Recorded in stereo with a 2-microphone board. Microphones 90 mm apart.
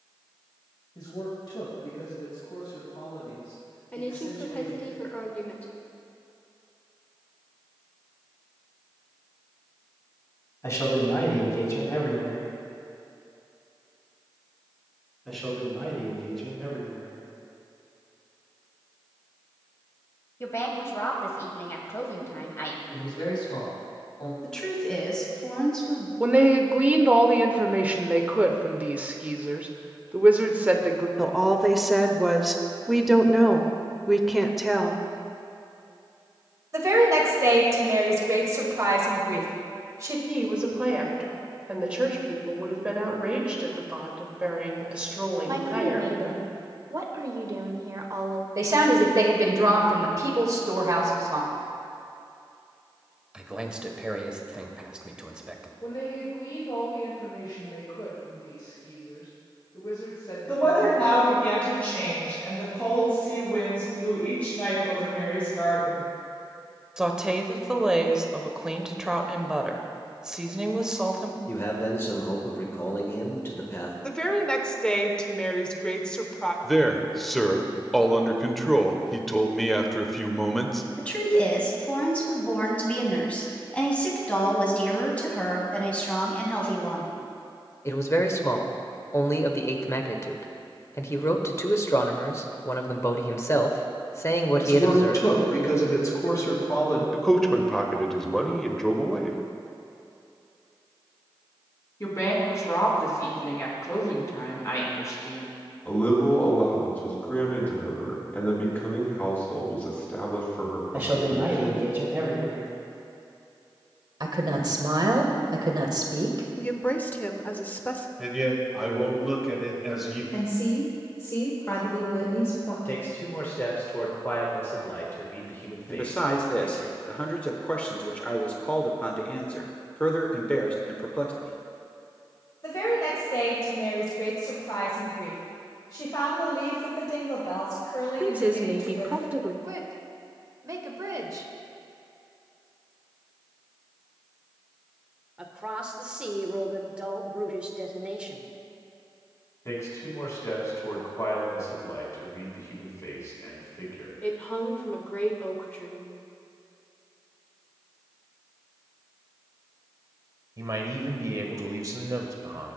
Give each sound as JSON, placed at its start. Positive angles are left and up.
{"t": 0.9, "sound": "a man speaking", "side_deg": 55, "distance_m": 1.8}
{"t": 3.9, "sound": "a woman speaking", "side_deg": 20, "distance_m": 0.9}
{"t": 10.6, "sound": "a man speaking", "side_deg": 35, "distance_m": 3.0}
{"t": 15.2, "sound": "a man speaking", "side_deg": 0, "distance_m": 4.5}
{"t": 20.4, "sound": "a woman speaking", "side_deg": 30, "distance_m": 2.0}
{"t": 22.9, "sound": "a man speaking", "side_deg": 65, "distance_m": 4.0}
{"t": 24.4, "sound": "a woman speaking", "side_deg": 10, "distance_m": 2.0}
{"t": 26.2, "sound": "a woman speaking", "side_deg": -15, "distance_m": 0.8}
{"t": 31.2, "sound": "a woman speaking", "side_deg": 0, "distance_m": 0.9}
{"t": 36.7, "sound": "a woman speaking", "side_deg": -35, "distance_m": 1.9}
{"t": 40.3, "sound": "a woman speaking", "side_deg": -15, "distance_m": 1.9}
{"t": 45.5, "sound": "a woman speaking", "side_deg": -40, "distance_m": 1.2}
{"t": 48.5, "sound": "a woman speaking", "side_deg": -40, "distance_m": 1.7}
{"t": 53.3, "sound": "a man speaking", "side_deg": -10, "distance_m": 1.3}
{"t": 55.8, "sound": "a woman speaking", "side_deg": 50, "distance_m": 1.8}
{"t": 60.5, "sound": "a woman speaking", "side_deg": 15, "distance_m": 3.5}
{"t": 67.0, "sound": "a woman speaking", "side_deg": -10, "distance_m": 1.1}
{"t": 71.5, "sound": "a man speaking", "side_deg": 30, "distance_m": 1.3}
{"t": 74.0, "sound": "a woman speaking", "side_deg": 10, "distance_m": 1.0}
{"t": 76.6, "sound": "a man speaking", "side_deg": 0, "distance_m": 1.0}
{"t": 81.0, "sound": "a woman speaking", "side_deg": 15, "distance_m": 2.5}
{"t": 87.8, "sound": "a man speaking", "side_deg": 30, "distance_m": 1.0}
{"t": 94.6, "sound": "a man speaking", "side_deg": 35, "distance_m": 3.0}
{"t": 97.1, "sound": "a man speaking", "side_deg": 5, "distance_m": 1.4}
{"t": 102.0, "sound": "a woman speaking", "side_deg": 40, "distance_m": 3.5}
{"t": 105.8, "sound": "a man speaking", "side_deg": 20, "distance_m": 4.0}
{"t": 110.9, "sound": "a man speaking", "side_deg": -20, "distance_m": 2.0}
{"t": 114.2, "sound": "a woman speaking", "side_deg": -50, "distance_m": 1.5}
{"t": 116.6, "sound": "a woman speaking", "side_deg": 20, "distance_m": 0.8}
{"t": 118.2, "sound": "a man speaking", "side_deg": -5, "distance_m": 1.6}
{"t": 120.3, "sound": "a woman speaking", "side_deg": 30, "distance_m": 1.6}
{"t": 122.8, "sound": "a man speaking", "side_deg": 25, "distance_m": 1.3}
{"t": 125.9, "sound": "a man speaking", "side_deg": 15, "distance_m": 1.0}
{"t": 132.6, "sound": "a woman speaking", "side_deg": 45, "distance_m": 1.5}
{"t": 138.2, "sound": "a woman speaking", "side_deg": -20, "distance_m": 0.8}
{"t": 139.6, "sound": "a woman speaking", "side_deg": -40, "distance_m": 1.2}
{"t": 145.4, "sound": "a woman speaking", "side_deg": -15, "distance_m": 1.1}
{"t": 149.7, "sound": "a man speaking", "side_deg": 35, "distance_m": 3.5}
{"t": 154.2, "sound": "a woman speaking", "side_deg": 20, "distance_m": 0.9}
{"t": 160.6, "sound": "a man speaking", "side_deg": -40, "distance_m": 1.4}